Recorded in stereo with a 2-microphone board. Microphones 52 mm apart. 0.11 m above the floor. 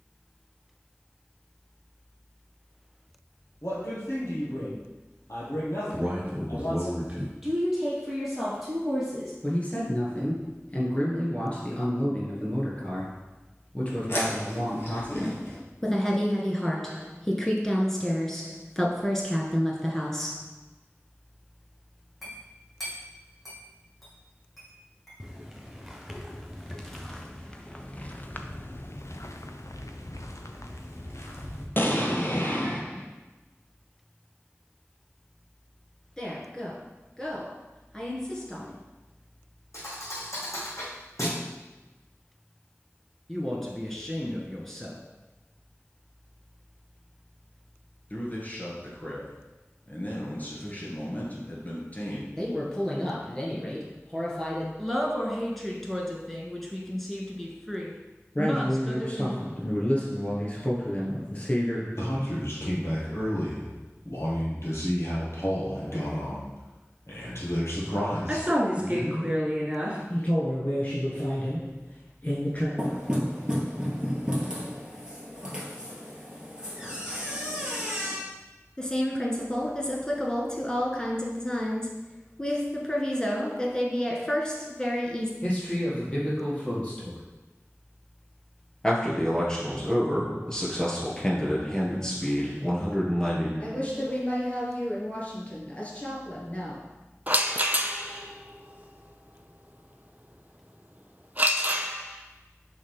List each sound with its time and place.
3.6 s a man speaking: 65° left (ahead or behind), 2.5 m
5.9 s a man speaking: 30° right (ahead or behind), 1.8 m
7.4 s a woman speaking: 5° right (ahead or behind), 3 m
9.4 s a man speaking: 25° left (ahead or behind), 1.9 m
14.1 s chewing: 55° left (ahead or behind), 2.5 m
15.8 s a woman speaking: 5° left (ahead or behind), 1.2 m
22.2 s a clink: centre (ahead or behind), 2.5 m
25.2 s footsteps: 5° right (ahead or behind), 2 m; by 31.7 s 55° left (ahead or behind), 1.5 m
31.8 s an explosion: 45° left (ahead or behind), 0.8 m
36.2 s a woman speaking: 15° left (ahead or behind), 1.6 m
39.7 s a thud: 75° left (ahead or behind), 2.5 m
43.3 s a man speaking: 5° left (ahead or behind), 1.1 m
48.1 s a man speaking: 35° left (ahead or behind), 1.6 m
52.4 s a man speaking: 10° left (ahead or behind), 1.9 m
54.8 s a woman speaking: 5° left (ahead or behind), 1.1 m
58.4 s a man speaking: 25° left (ahead or behind), 1.8 m
61.9 s a man speaking: 60° left (ahead or behind), 2.5 m
68.3 s a woman speaking: 25° right (ahead or behind), 1.3 m
70.1 s a man speaking: 30° left (ahead or behind), 1.5 m
72.8 s knocking: 15° right (ahead or behind), 2 m
78.8 s a woman speaking: 15° left (ahead or behind), 1.1 m
85.4 s a man speaking: 25° left (ahead or behind), 2.5 m
88.8 s a man speaking: 15° left (ahead or behind), 1.9 m
93.6 s a woman speaking: 25° left (ahead or behind), 1.9 m
97.3 s a rattle: 35° right (ahead or behind), 0.5 m